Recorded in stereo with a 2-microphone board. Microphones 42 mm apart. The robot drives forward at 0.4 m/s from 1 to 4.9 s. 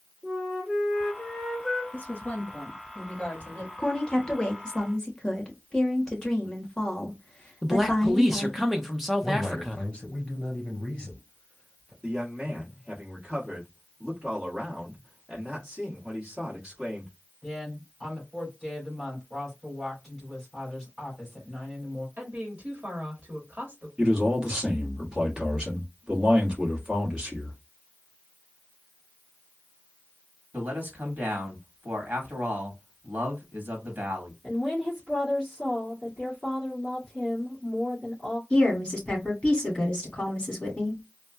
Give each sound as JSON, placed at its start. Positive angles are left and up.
{"t": 0.2, "sound": "a flute", "side_deg": -10, "distance_m": 1.9}
{"t": 1.9, "sound": "a woman speaking", "side_deg": 35, "distance_m": 1.3}
{"t": 3.8, "sound": "a woman speaking", "side_deg": 25, "distance_m": 1.0}
{"t": 7.6, "sound": "a man speaking", "side_deg": -5, "distance_m": 0.8}
{"t": 9.2, "sound": "a man speaking", "side_deg": 20, "distance_m": 3.0}
{"t": 12.0, "sound": "a man speaking", "side_deg": -10, "distance_m": 1.5}
{"t": 17.4, "sound": "a woman speaking", "side_deg": 15, "distance_m": 2.0}
{"t": 22.2, "sound": "a woman speaking", "side_deg": -30, "distance_m": 1.6}
{"t": 24.0, "sound": "a man speaking", "side_deg": -15, "distance_m": 1.6}
{"t": 30.5, "sound": "a man speaking", "side_deg": -40, "distance_m": 1.3}
{"t": 34.4, "sound": "a woman speaking", "side_deg": -10, "distance_m": 2.0}
{"t": 38.5, "sound": "a woman speaking", "side_deg": 20, "distance_m": 2.0}